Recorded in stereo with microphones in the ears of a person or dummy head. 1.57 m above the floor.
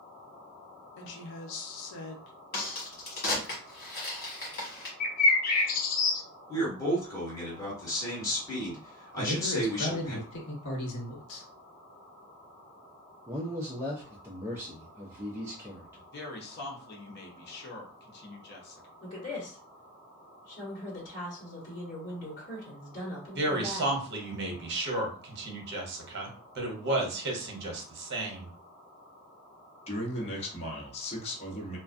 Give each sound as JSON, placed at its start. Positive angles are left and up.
{"t": 1.0, "sound": "a woman speaking", "side_deg": 65, "distance_m": 0.6}
{"t": 2.5, "sound": "a crack", "side_deg": 40, "distance_m": 1.2}
{"t": 5.0, "sound": "a bird", "side_deg": 45, "distance_m": 0.6}
{"t": 6.5, "sound": "a man speaking", "side_deg": 15, "distance_m": 1.6}
{"t": 9.2, "sound": "a man speaking", "side_deg": 70, "distance_m": 1.3}
{"t": 13.3, "sound": "a man speaking", "side_deg": -15, "distance_m": 0.6}
{"t": 16.1, "sound": "a woman speaking", "side_deg": 55, "distance_m": 0.9}
{"t": 19.0, "sound": "a woman speaking", "side_deg": 40, "distance_m": 1.2}
{"t": 23.4, "sound": "a woman speaking", "side_deg": -65, "distance_m": 0.9}
{"t": 29.9, "sound": "a man speaking", "side_deg": 30, "distance_m": 1.0}